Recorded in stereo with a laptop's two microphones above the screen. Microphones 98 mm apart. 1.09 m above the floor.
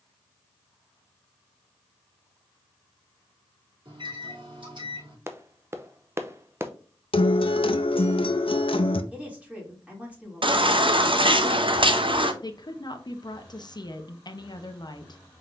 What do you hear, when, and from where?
3.9 s a microwave: 55° right (ahead or behind), 3 m
5.3 s a clap: 25° right (ahead or behind), 0.5 m
7.1 s a guitar: 65° left (ahead or behind), 0.5 m
9.1 s a woman speaking: 15° right (ahead or behind), 2.5 m
10.4 s a baby crying: 60° right (ahead or behind), 0.6 m
12.4 s a woman speaking: 45° left (ahead or behind), 0.8 m